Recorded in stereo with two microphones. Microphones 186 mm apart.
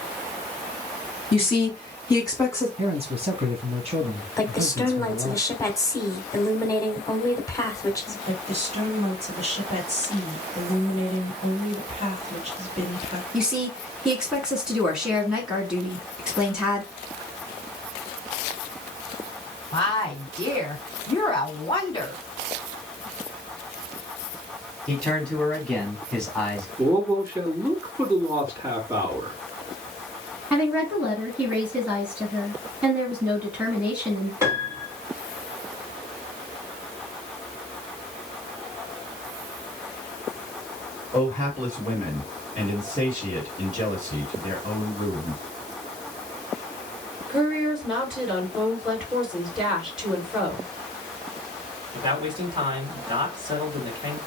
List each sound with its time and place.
1.3 s a woman speaking: 30° left (ahead or behind), 1.4 m; by 2.7 s 15° left (ahead or behind), 1.7 m
2.8 s a man speaking: 35° right (ahead or behind), 1.3 m
4.4 s a woman speaking: 20° left (ahead or behind), 1.0 m
8.2 s a woman speaking: 35° right (ahead or behind), 2 m
13.3 s a woman speaking: 5° right (ahead or behind), 1.8 m
19.7 s a woman speaking: 25° left (ahead or behind), 1.3 m
24.9 s a man speaking: 5° left (ahead or behind), 1.4 m
26.8 s a man speaking: 15° right (ahead or behind), 2 m
30.5 s a woman speaking: 5° right (ahead or behind), 1.9 m
34.4 s a piano: 15° right (ahead or behind), 1.6 m
41.1 s a man speaking: 30° right (ahead or behind), 2 m
47.3 s a woman speaking: centre (ahead or behind), 3.5 m
51.9 s a man speaking: 25° right (ahead or behind), 1.7 m